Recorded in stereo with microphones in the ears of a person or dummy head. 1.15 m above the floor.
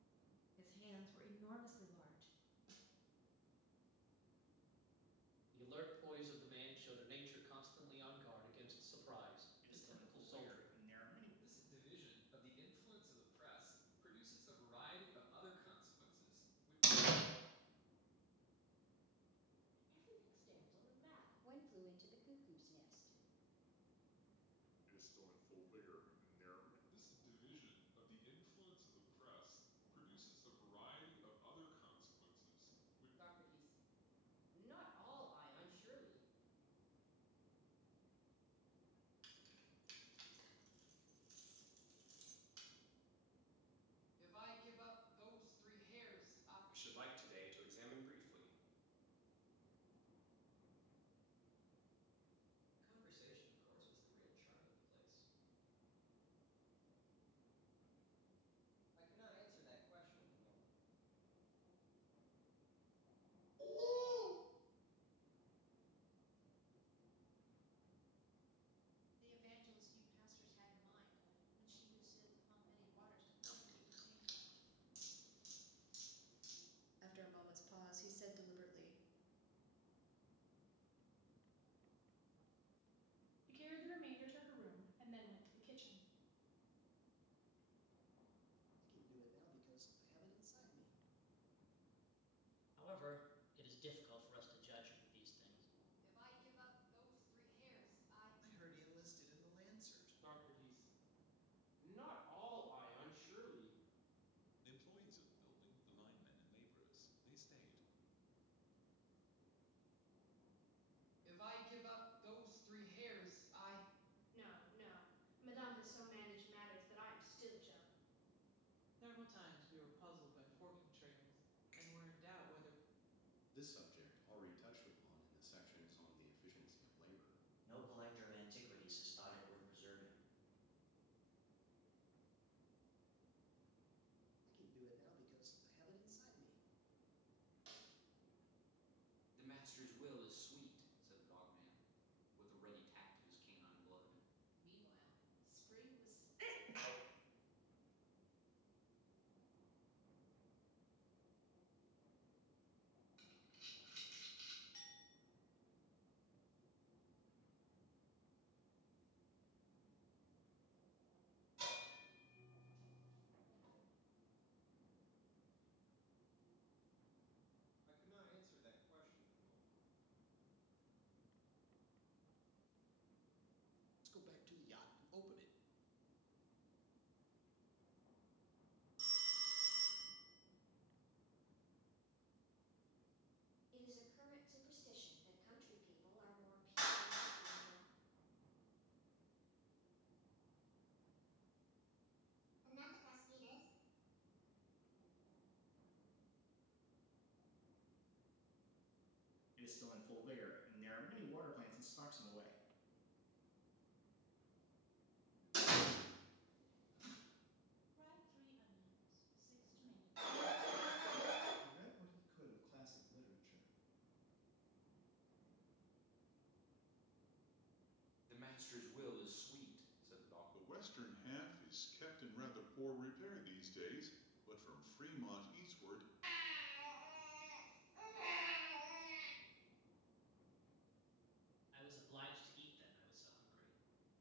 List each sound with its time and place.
0.6 s a woman speaking: 10° left (ahead or behind), 1.1 m
2.7 s a snare drum: 25° right (ahead or behind), 0.8 m
5.5 s a man speaking: 65° right (ahead or behind), 1.5 m
9.6 s a man speaking: 45° right (ahead or behind), 1.3 m
11.4 s a man speaking: 5° left (ahead or behind), 1.5 m
16.8 s a door slam: 55° right (ahead or behind), 0.6 m
19.8 s a woman speaking: 25° right (ahead or behind), 1.7 m
21.4 s a woman speaking: 15° right (ahead or behind), 0.6 m
24.9 s a man speaking: 10° left (ahead or behind), 0.7 m
26.9 s a man speaking: 20° left (ahead or behind), 0.9 m
33.2 s a man speaking: 10° right (ahead or behind), 1.1 m
39.2 s keys jangling: 80° right, 0.9 m
44.2 s a woman speaking: 10° right (ahead or behind), 2 m
46.7 s a man speaking: 65° right (ahead or behind), 1.1 m
52.8 s a man speaking: 70° right (ahead or behind), 2 m
59.0 s a man speaking: 15° right (ahead or behind), 1.5 m
63.6 s a bird: 70° right (ahead or behind), 1.9 m
69.2 s a woman speaking: 60° right (ahead or behind), 1.4 m
73.4 s chewing: 65° right (ahead or behind), 0.6 m
75.0 s dripping: 55° right (ahead or behind), 1.7 m
77.0 s a woman speaking: 60° right (ahead or behind), 0.9 m
83.5 s a woman speaking: 35° right (ahead or behind), 1.2 m
88.8 s a man speaking: 30° right (ahead or behind), 0.8 m
92.8 s a man speaking: 45° left (ahead or behind), 0.8 m
96.0 s a woman speaking: 65° right (ahead or behind), 2 m
98.4 s a man speaking: 55° right (ahead or behind), 1.0 m
100.2 s a man speaking: 35° right (ahead or behind), 1.3 m
104.6 s a man speaking: 70° left (ahead or behind), 0.6 m
111.2 s a woman speaking: 65° right (ahead or behind), 1.8 m
114.3 s a woman speaking: 45° right (ahead or behind), 2.5 m
119.0 s a woman speaking: 85° right, 1.5 m
121.7 s a finger snap: 10° left (ahead or behind), 0.8 m
123.5 s a man speaking: 20° left (ahead or behind), 0.7 m
127.7 s a man speaking: 20° right (ahead or behind), 2 m
134.5 s a man speaking: 45° right (ahead or behind), 1.0 m
137.7 s a snare drum: 30° right (ahead or behind), 0.7 m
139.4 s a man speaking: 75° right (ahead or behind), 1.5 m
144.6 s a woman speaking: 70° right (ahead or behind), 1.1 m
146.4 s a sneeze: 75° right (ahead or behind), 0.8 m
153.2 s breathing: 45° right (ahead or behind), 1.1 m
154.7 s a clink: 15° left (ahead or behind), 0.8 m
161.6 s a bell: 65° right (ahead or behind), 1.6 m
167.8 s a man speaking: 65° right (ahead or behind), 1.8 m
174.1 s a man speaking: 70° right (ahead or behind), 0.6 m
179.0 s a phone ringing: 70° right (ahead or behind), 0.7 m
183.7 s a woman speaking: 25° right (ahead or behind), 1.7 m
186.8 s a clap: 70° right (ahead or behind), 2.5 m
192.6 s a woman speaking: 35° right (ahead or behind), 1.7 m
199.6 s a man speaking: 35° left (ahead or behind), 0.8 m
205.5 s a door slam: 60° right (ahead or behind), 1.5 m
208.0 s a woman speaking: 60° right (ahead or behind), 1.3 m
210.2 s an alarm: 70° right (ahead or behind), 2.0 m
211.6 s a man speaking: 60° right (ahead or behind), 1.9 m
218.3 s a man speaking: 10° right (ahead or behind), 0.9 m
220.5 s a man speaking: 25° left (ahead or behind), 0.6 m
226.2 s a baby crying: 70° right (ahead or behind), 1.8 m
231.7 s a man speaking: 35° right (ahead or behind), 1.3 m